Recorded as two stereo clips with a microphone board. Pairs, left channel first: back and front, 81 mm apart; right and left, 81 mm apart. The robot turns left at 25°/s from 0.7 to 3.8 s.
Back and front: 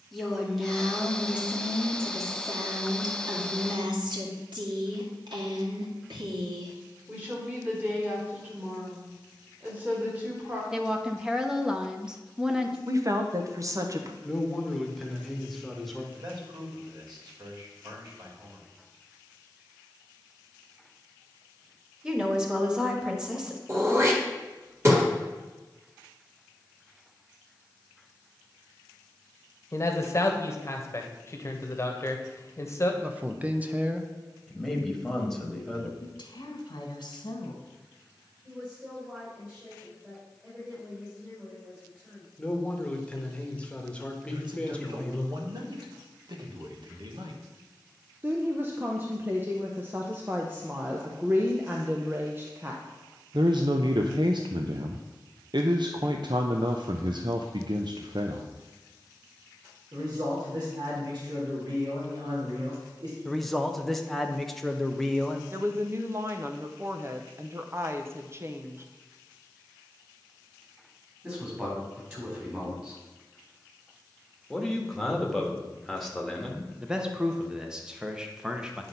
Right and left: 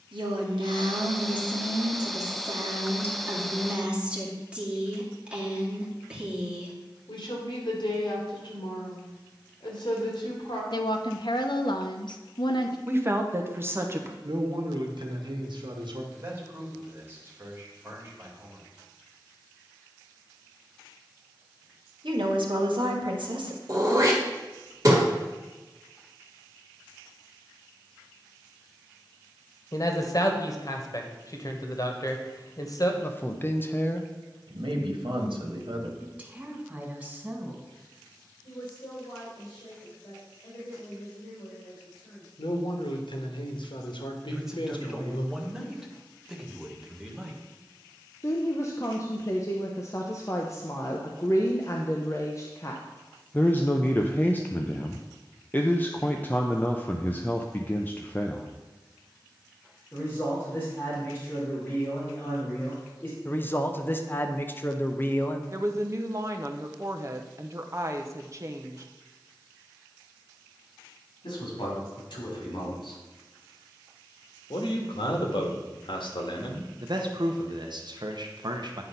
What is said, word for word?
You're now listening to the sound of Master D N P. We shall meet the day after tomorrow. And so the two par- They walk in parallel lines. One on- We felt that for such a... No wonder Lieutenant Haney shot his heart. The best proof of this is furnished by Homer. You know as well as I, Princess. It has a southeast aspect, she turned to the doctor. And so... La Fontaine's hair? It may be fun, silly feather. You terrified herself. He was still white and shaking, but evidently his memory was returned. No wonder Lieutenant Haney shot his heart beating faster all in one night. They can do anything they like. Soon he was contemplating with a satisfied smile a green and enraged cat. There is no need of haste, madame. It is quite time enough when his health begins to fail. The result of this admixture of the real and the unreal is the result of this admixture of the real and... There was a new line on her forehead, and her eyes had changed. This was but for two or three moments. What are you glad about? Asked the lemon. The best proof of this is furnished by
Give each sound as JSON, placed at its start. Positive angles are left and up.
{"t": 0.1, "sound": "a woman speaking", "azimuth_deg": 90, "distance_m": 2.0}
{"t": 7.1, "sound": "a woman speaking", "azimuth_deg": -70, "distance_m": 2.5}
{"t": 10.7, "sound": "a woman speaking", "azimuth_deg": -80, "distance_m": 0.9}
{"t": 12.9, "sound": "a woman speaking", "azimuth_deg": 35, "distance_m": 1.0}
{"t": 14.2, "sound": "a man speaking", "azimuth_deg": 90, "distance_m": 1.3}
{"t": 16.1, "sound": "a man speaking", "azimuth_deg": 30, "distance_m": 2.5}
{"t": 22.0, "sound": "a woman speaking", "azimuth_deg": 80, "distance_m": 1.5}
{"t": 23.7, "sound": "throat clearing", "azimuth_deg": 50, "distance_m": 1.6}
{"t": 29.7, "sound": "a man speaking", "azimuth_deg": -130, "distance_m": 1.1}
{"t": 33.0, "sound": "a man speaking", "azimuth_deg": -55, "distance_m": 0.7}
{"t": 34.5, "sound": "a man speaking", "azimuth_deg": 95, "distance_m": 1.4}
{"t": 36.0, "sound": "a woman speaking", "azimuth_deg": 160, "distance_m": 1.6}
{"t": 38.4, "sound": "a woman speaking", "azimuth_deg": -60, "distance_m": 4.5}
{"t": 42.4, "sound": "a man speaking", "azimuth_deg": -105, "distance_m": 1.1}
{"t": 44.3, "sound": "a man speaking", "azimuth_deg": 5, "distance_m": 1.4}
{"t": 48.2, "sound": "a woman speaking", "azimuth_deg": -55, "distance_m": 0.7}
{"t": 53.3, "sound": "a man speaking", "azimuth_deg": -20, "distance_m": 0.5}
{"t": 59.9, "sound": "a man speaking", "azimuth_deg": -25, "distance_m": 2.5}
{"t": 63.2, "sound": "a man speaking", "azimuth_deg": -95, "distance_m": 0.7}
{"t": 65.5, "sound": "a woman speaking", "azimuth_deg": 50, "distance_m": 0.7}
{"t": 71.2, "sound": "a man speaking", "azimuth_deg": -70, "distance_m": 4.0}
{"t": 74.5, "sound": "a man speaking", "azimuth_deg": -90, "distance_m": 1.4}
{"t": 76.8, "sound": "a man speaking", "azimuth_deg": 80, "distance_m": 0.8}